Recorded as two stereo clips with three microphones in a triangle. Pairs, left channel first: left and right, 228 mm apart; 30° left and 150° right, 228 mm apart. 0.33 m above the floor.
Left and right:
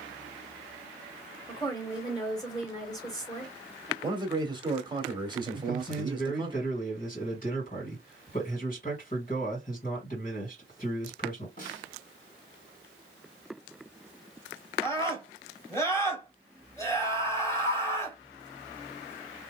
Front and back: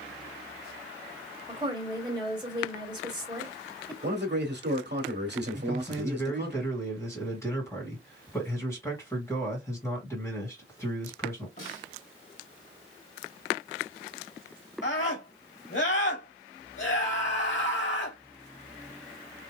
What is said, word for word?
Accordingly, the nose of Leonidas was slit. One of the great historic controversies in philosophy complains very con- bitterly of this at a dinner party, but his respect for Goethe has not diminished through this personal... Ah! Ah! Ah!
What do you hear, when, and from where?
1.5 s a woman speaking: 150° left, 1.7 m
4.0 s a man speaking: 155° right, 1.2 m
5.5 s a man speaking: 100° left, 1.7 m
11.6 s a snare drum: 55° left, 2 m
14.8 s a scream: 15° left, 1.9 m